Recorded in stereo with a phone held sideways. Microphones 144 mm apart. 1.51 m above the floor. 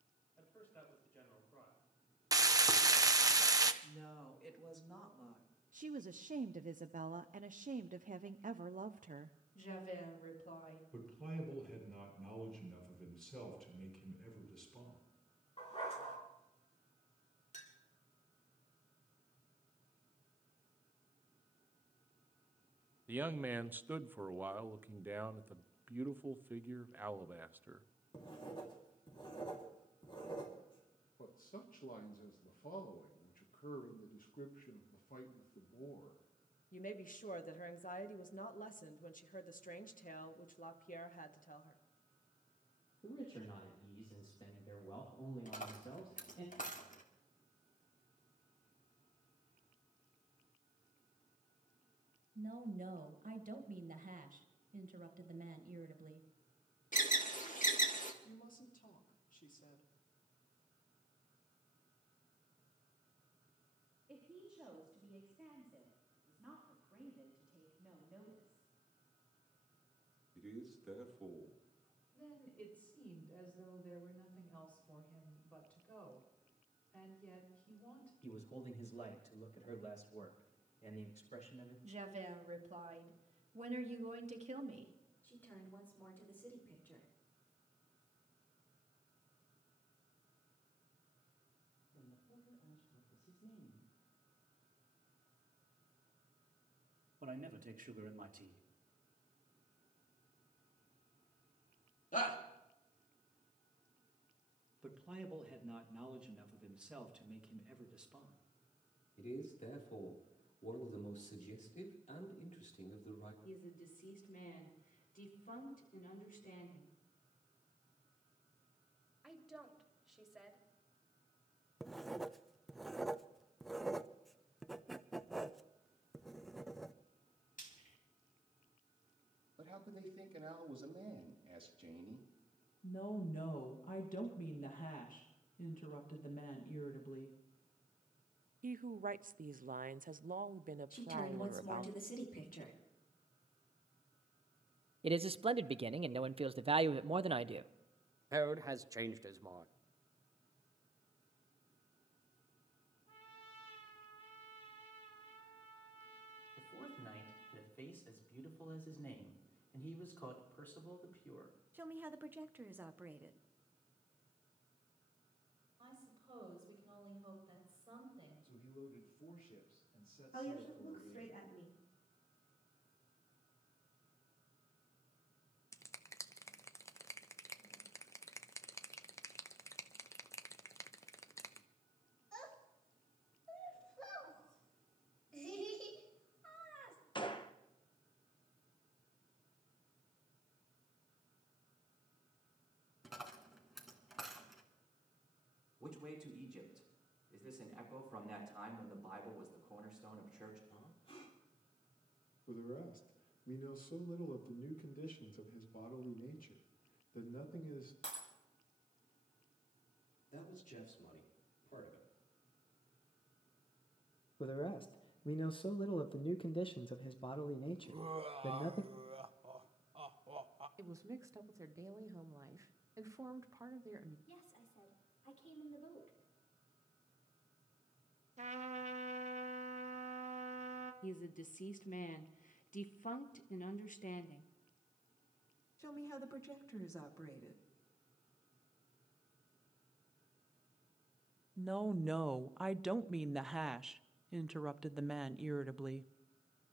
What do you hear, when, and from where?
0.4 s a man speaking: 15° left (ahead or behind), 8.5 m
2.3 s frying: 25° right (ahead or behind), 0.9 m
3.8 s a woman speaking: centre (ahead or behind), 3 m
5.7 s a woman speaking: 70° right (ahead or behind), 0.5 m
9.6 s a woman speaking: 70° left (ahead or behind), 3.5 m
10.9 s a man speaking: 5° left (ahead or behind), 6.5 m
15.6 s a dog barking: 45° left (ahead or behind), 4.5 m
17.5 s a clink: 60° left (ahead or behind), 2 m
23.1 s a man speaking: 15° right (ahead or behind), 0.7 m
28.1 s writing: 35° left (ahead or behind), 3 m
31.2 s a man speaking: 80° left, 1.6 m
36.7 s a woman speaking: 70° left (ahead or behind), 1.4 m
43.0 s a man speaking: 35° left (ahead or behind), 3 m
45.5 s a dropped coin: 65° left (ahead or behind), 2.0 m
52.4 s a woman speaking: 75° right (ahead or behind), 2 m
56.9 s an alarm: 65° left (ahead or behind), 2 m
58.2 s a woman speaking: 75° left (ahead or behind), 3 m
64.1 s a woman speaking: 5° right (ahead or behind), 4 m
70.3 s a man speaking: centre (ahead or behind), 3 m
72.1 s a woman speaking: 10° left (ahead or behind), 6.5 m
78.2 s a man speaking: 60° left (ahead or behind), 5.5 m
81.8 s a woman speaking: 55° right (ahead or behind), 2 m
85.2 s a woman speaking: 15° left (ahead or behind), 6 m
91.9 s a woman speaking: 60° left (ahead or behind), 3.5 m
97.2 s a man speaking: 75° right (ahead or behind), 1.6 m
102.1 s a shout: 65° left (ahead or behind), 3 m
104.8 s a man speaking: 5° right (ahead or behind), 2.5 m
109.2 s a man speaking: 60° left (ahead or behind), 4 m
113.4 s a woman speaking: 90° left, 6.5 m
119.2 s a woman speaking: centre (ahead or behind), 2.5 m
121.8 s writing: centre (ahead or behind), 0.6 m
127.6 s frying: 70° left (ahead or behind), 3 m
129.6 s a man speaking: 40° right (ahead or behind), 3 m
132.8 s a woman speaking: 75° left (ahead or behind), 2.5 m
138.6 s a woman speaking: 80° right, 0.5 m
140.9 s a woman speaking: 85° left, 3 m
145.0 s a man speaking: 45° right (ahead or behind), 0.5 m
148.3 s a man speaking: 25° right (ahead or behind), 0.5 m
153.1 s a trumpet: 45° left (ahead or behind), 3 m
156.6 s a man speaking: 15° left (ahead or behind), 5 m
161.7 s a woman speaking: 15° right (ahead or behind), 1.0 m
165.8 s a woman speaking: 30° right (ahead or behind), 7.5 m
168.4 s a man speaking: 85° left, 5 m
170.3 s a woman speaking: 75° left (ahead or behind), 4 m
175.7 s a finger snap: 20° left (ahead or behind), 0.7 m
182.3 s a child speaking: 5° left (ahead or behind), 6 m
187.2 s a gunshot: 35° left (ahead or behind), 1.0 m
193.0 s a dropped coin: centre (ahead or behind), 2.5 m
195.8 s a man speaking: 5° right (ahead or behind), 6 m
200.7 s breathing: 40° left (ahead or behind), 3 m
202.5 s a man speaking: 80° left, 3 m
208.0 s breaking glass: 50° left (ahead or behind), 5.5 m
210.3 s a man speaking: 70° left (ahead or behind), 5 m
214.4 s a man speaking: 40° left (ahead or behind), 0.9 m
217.8 s laughter: 45° right (ahead or behind), 0.9 m
220.8 s a woman speaking: 20° right (ahead or behind), 1.0 m
224.3 s a woman speaking: 55° left (ahead or behind), 5 m
228.4 s a trumpet: 55° right (ahead or behind), 1.1 m
231.0 s a woman speaking: 70° left (ahead or behind), 1.1 m
235.8 s a woman speaking: 20° left (ahead or behind), 2 m
241.6 s a woman speaking: 5° right (ahead or behind), 0.6 m